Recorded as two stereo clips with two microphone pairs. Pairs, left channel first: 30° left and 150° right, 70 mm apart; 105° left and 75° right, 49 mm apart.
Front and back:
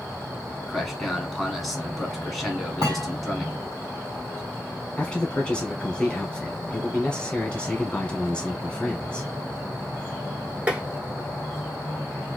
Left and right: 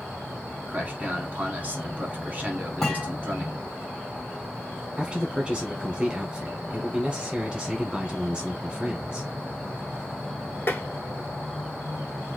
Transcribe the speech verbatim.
crashed down upon us in an abrupt crescendo of the distant drumming. After the purchase of a complete outfit, it will be necessary to say goodbye to one's local friends.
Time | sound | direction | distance
0.7 | a man speaking | 60° right | 1.3 m
2.8 | a thud | 170° right | 2.5 m
5.0 | a man speaking | 30° right | 1.3 m
10.7 | tapping | 140° left | 0.9 m